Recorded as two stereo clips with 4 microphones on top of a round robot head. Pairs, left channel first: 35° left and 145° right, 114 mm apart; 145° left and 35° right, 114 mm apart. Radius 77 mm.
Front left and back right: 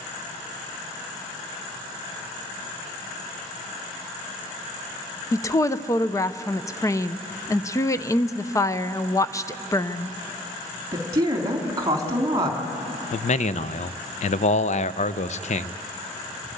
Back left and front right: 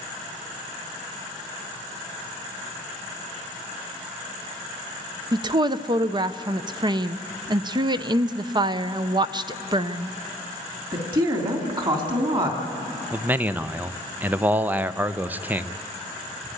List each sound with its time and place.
5.3 s a woman speaking: 15° right, 0.7 m
10.9 s a woman speaking: 85° right, 3 m
13.1 s a man speaking: 40° left, 0.6 m